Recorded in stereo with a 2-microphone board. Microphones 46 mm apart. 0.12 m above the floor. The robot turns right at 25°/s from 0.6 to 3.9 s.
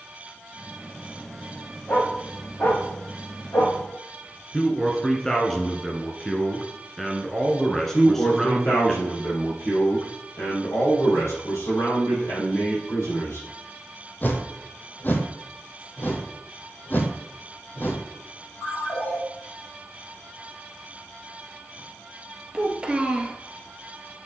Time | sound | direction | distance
1.9 | a dog barking | 40° left (ahead or behind) | 3 m
4.5 | a man speaking | 10° left (ahead or behind) | 1.2 m
7.9 | a man speaking | 70° left (ahead or behind) | 3 m
14.2 | a whoosh | 45° left (ahead or behind) | 1.1 m
18.6 | a ringtone | 55° left (ahead or behind) | 3.5 m
22.5 | a child speaking | 25° right (ahead or behind) | 1.1 m